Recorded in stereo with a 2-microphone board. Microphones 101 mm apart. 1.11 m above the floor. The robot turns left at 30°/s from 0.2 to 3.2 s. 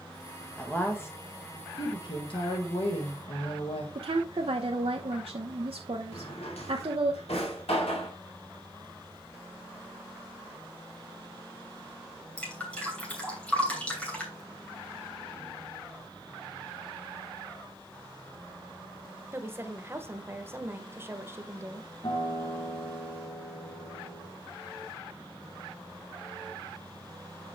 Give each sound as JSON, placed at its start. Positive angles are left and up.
{"t": 0.6, "sound": "a woman speaking", "azimuth_deg": 165, "distance_m": 1.6}
{"t": 4.0, "sound": "a woman speaking", "side_deg": -65, "distance_m": 0.6}
{"t": 6.1, "sound": "a drawer", "side_deg": 80, "distance_m": 1.6}
{"t": 12.4, "sound": "dripping", "side_deg": 10, "distance_m": 2.5}
{"t": 19.3, "sound": "a woman speaking", "side_deg": -25, "distance_m": 1.0}
{"t": 22.0, "sound": "a guitar", "side_deg": 60, "distance_m": 3.5}